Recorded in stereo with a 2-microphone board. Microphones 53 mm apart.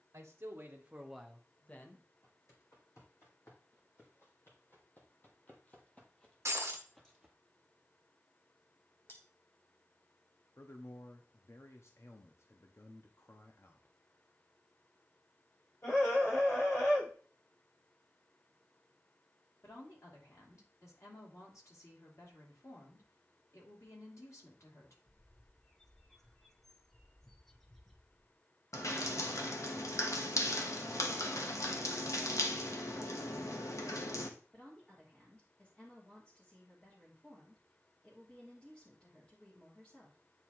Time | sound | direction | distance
0.1 | a man speaking | 55° right (ahead or behind) | 1.3 m
2.2 | footsteps | 65° left (ahead or behind) | 3.5 m
6.5 | breaking glass | 60° right (ahead or behind) | 1.4 m
9.1 | cutlery clinking | 45° left (ahead or behind) | 1.6 m
10.6 | a man speaking | 60° left (ahead or behind) | 0.6 m
15.8 | a scream | 75° left (ahead or behind) | 4 m
19.6 | a woman speaking | 70° left (ahead or behind) | 2.5 m
25.1 | a bird | 5° left (ahead or behind) | 0.8 m
28.7 | dripping | 75° left (ahead or behind) | 0.9 m
34.5 | a woman speaking | 20° left (ahead or behind) | 1.8 m